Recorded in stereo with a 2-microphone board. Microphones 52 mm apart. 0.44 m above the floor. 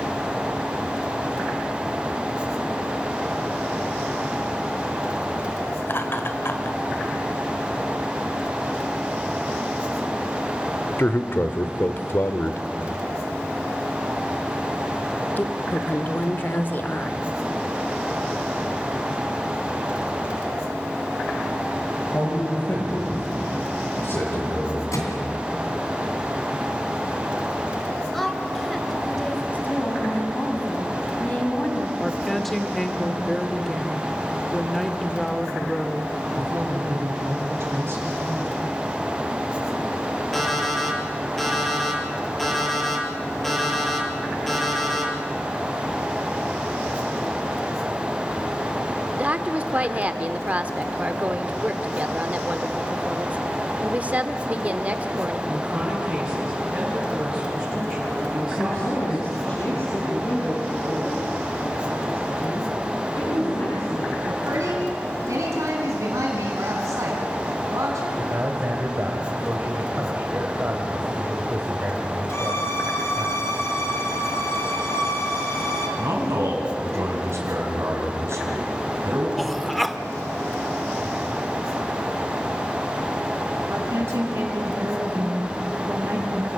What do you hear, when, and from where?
5.8 s laughter: 45° left (ahead or behind), 1.7 m
11.0 s a man speaking: 45° left (ahead or behind), 1.0 m
15.4 s a woman speaking: 40° left (ahead or behind), 0.9 m
22.1 s a man speaking: 50° left (ahead or behind), 8 m
24.9 s a microwave: 75° left (ahead or behind), 3 m
28.1 s a woman speaking: 5° left (ahead or behind), 2.5 m
29.5 s a woman speaking: 30° left (ahead or behind), 3 m
32.0 s a woman speaking: 5° left (ahead or behind), 1.1 m
36.4 s a man speaking: 50° right (ahead or behind), 5 m
40.3 s an alarm clock: 5° left (ahead or behind), 5.5 m
49.1 s a woman speaking: 30° right (ahead or behind), 1.0 m
55.5 s a woman speaking: 25° right (ahead or behind), 5.5 m
58.6 s a woman speaking: 65° left (ahead or behind), 5.5 m
64.3 s a woman speaking: 75° right (ahead or behind), 3.5 m
68.2 s a man speaking: 40° right (ahead or behind), 2.0 m
72.3 s a violin: 55° left (ahead or behind), 3 m
76.0 s a man speaking: 60° right (ahead or behind), 3.5 m
79.4 s a man speaking: centre (ahead or behind), 0.8 m
83.7 s a woman speaking: 55° right (ahead or behind), 5 m